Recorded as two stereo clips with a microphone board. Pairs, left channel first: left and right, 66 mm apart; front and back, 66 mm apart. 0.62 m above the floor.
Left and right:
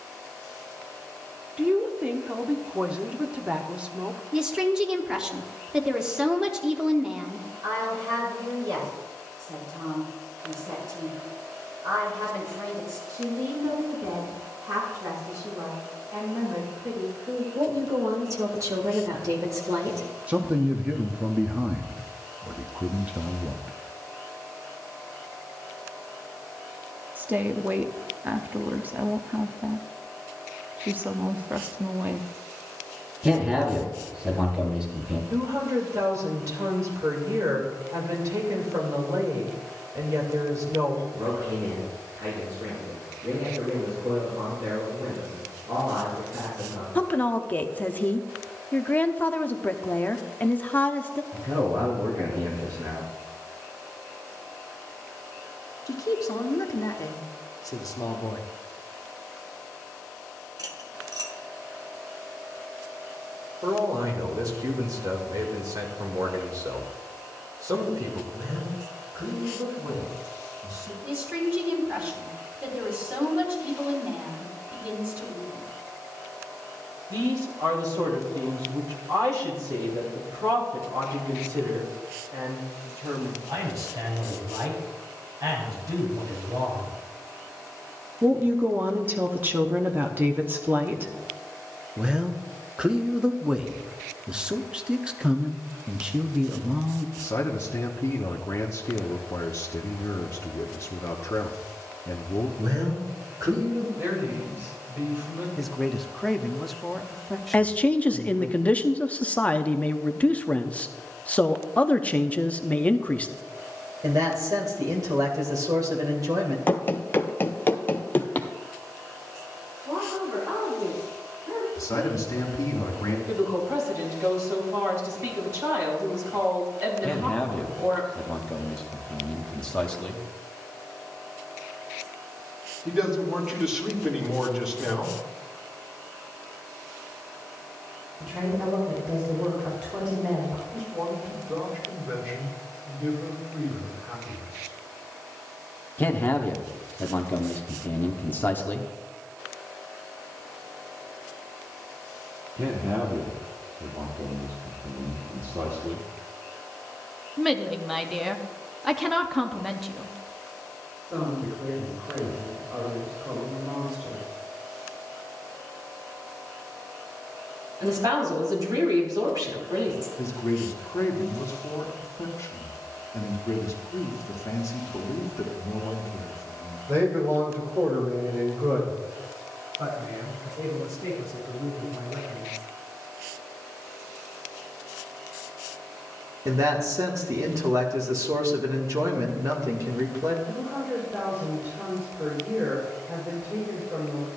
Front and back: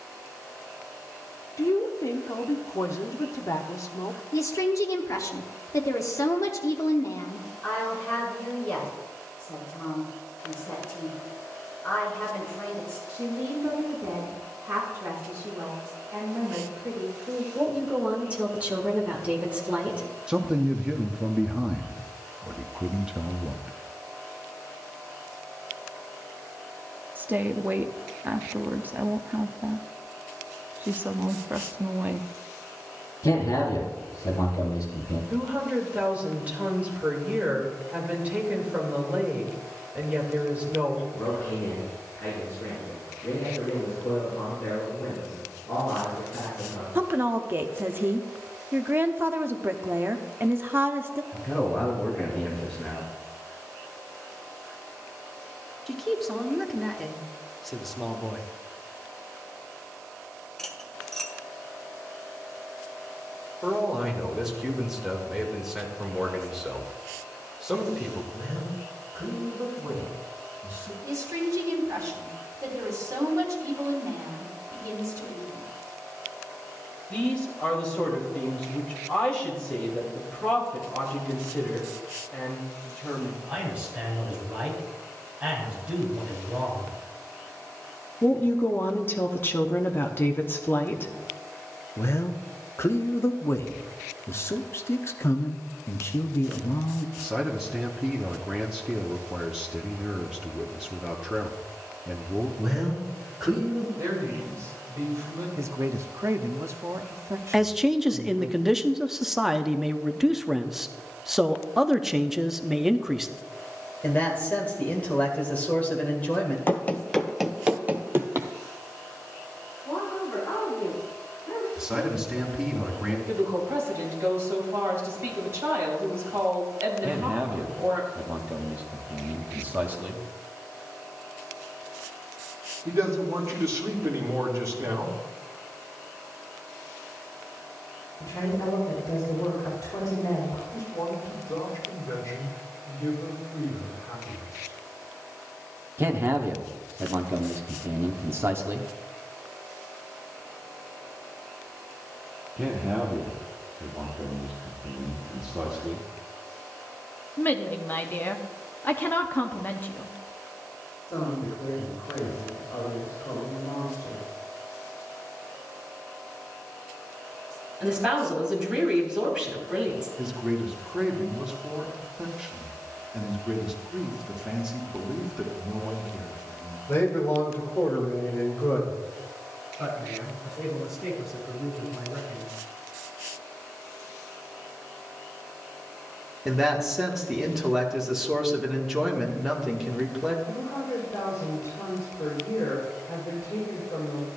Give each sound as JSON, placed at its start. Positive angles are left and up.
{"t": 1.6, "sound": "a woman speaking", "azimuth_deg": -20, "distance_m": 1.0}
{"t": 4.3, "sound": "a woman speaking", "azimuth_deg": -15, "distance_m": 1.1}
{"t": 7.6, "sound": "a woman speaking", "azimuth_deg": -70, "distance_m": 6.0}
{"t": 13.1, "sound": "a woman speaking", "azimuth_deg": -125, "distance_m": 5.5}
{"t": 17.6, "sound": "a woman speaking", "azimuth_deg": -115, "distance_m": 2.0}
{"t": 20.3, "sound": "a man speaking", "azimuth_deg": -120, "distance_m": 0.6}
{"t": 27.1, "sound": "a woman speaking", "azimuth_deg": -135, "distance_m": 0.7}
{"t": 33.2, "sound": "a man speaking", "azimuth_deg": -15, "distance_m": 4.0}
{"t": 35.3, "sound": "a woman speaking", "azimuth_deg": -115, "distance_m": 2.5}
{"t": 41.1, "sound": "a man speaking", "azimuth_deg": -55, "distance_m": 6.0}
{"t": 47.0, "sound": "a woman speaking", "azimuth_deg": 140, "distance_m": 0.7}
{"t": 51.3, "sound": "a man speaking", "azimuth_deg": -75, "distance_m": 2.5}
{"t": 55.9, "sound": "a man speaking", "azimuth_deg": 85, "distance_m": 1.2}
{"t": 60.6, "sound": "cutlery clinking", "azimuth_deg": -80, "distance_m": 1.1}
{"t": 63.6, "sound": "a man speaking", "azimuth_deg": -100, "distance_m": 2.0}
{"t": 68.3, "sound": "a man speaking", "azimuth_deg": -120, "distance_m": 5.5}
{"t": 71.0, "sound": "a woman speaking", "azimuth_deg": -150, "distance_m": 3.5}
{"t": 77.1, "sound": "a man speaking", "azimuth_deg": -70, "distance_m": 3.0}
{"t": 83.5, "sound": "a man speaking", "azimuth_deg": -110, "distance_m": 5.5}
{"t": 88.2, "sound": "a woman speaking", "azimuth_deg": -40, "distance_m": 1.0}
{"t": 92.0, "sound": "a man speaking", "azimuth_deg": -15, "distance_m": 0.8}
{"t": 97.2, "sound": "a man speaking", "azimuth_deg": 105, "distance_m": 0.9}
{"t": 102.6, "sound": "a man speaking", "azimuth_deg": -95, "distance_m": 3.5}
{"t": 104.0, "sound": "a man speaking", "azimuth_deg": -140, "distance_m": 5.5}
{"t": 105.6, "sound": "a man speaking", "azimuth_deg": 180, "distance_m": 0.7}
{"t": 107.5, "sound": "a man speaking", "azimuth_deg": 100, "distance_m": 0.6}
{"t": 114.0, "sound": "a man speaking", "azimuth_deg": -65, "distance_m": 2.0}
{"t": 116.7, "sound": "running footsteps", "azimuth_deg": 40, "distance_m": 0.7}
{"t": 119.8, "sound": "a woman speaking", "azimuth_deg": -65, "distance_m": 4.0}
{"t": 121.8, "sound": "a man speaking", "azimuth_deg": 100, "distance_m": 2.0}
{"t": 123.3, "sound": "a woman speaking", "azimuth_deg": -130, "distance_m": 4.0}
{"t": 127.0, "sound": "a man speaking", "azimuth_deg": 155, "distance_m": 1.2}
{"t": 132.8, "sound": "a man speaking", "azimuth_deg": -165, "distance_m": 2.0}
{"t": 138.2, "sound": "a woman speaking", "azimuth_deg": -30, "distance_m": 4.5}
{"t": 140.7, "sound": "a man speaking", "azimuth_deg": -40, "distance_m": 5.5}
{"t": 146.0, "sound": "a man speaking", "azimuth_deg": 140, "distance_m": 1.0}
{"t": 152.6, "sound": "a man speaking", "azimuth_deg": -115, "distance_m": 1.2}
{"t": 157.4, "sound": "a woman speaking", "azimuth_deg": -5, "distance_m": 0.8}
{"t": 161.1, "sound": "a woman speaking", "azimuth_deg": -25, "distance_m": 2.5}
{"t": 167.8, "sound": "a woman speaking", "azimuth_deg": -105, "distance_m": 4.5}
{"t": 170.2, "sound": "a man speaking", "azimuth_deg": 105, "distance_m": 1.5}
{"t": 176.9, "sound": "a man speaking", "azimuth_deg": -55, "distance_m": 2.0}
{"t": 179.8, "sound": "a man speaking", "azimuth_deg": -95, "distance_m": 4.5}
{"t": 186.4, "sound": "a man speaking", "azimuth_deg": -100, "distance_m": 1.6}
{"t": 190.5, "sound": "a woman speaking", "azimuth_deg": -35, "distance_m": 6.0}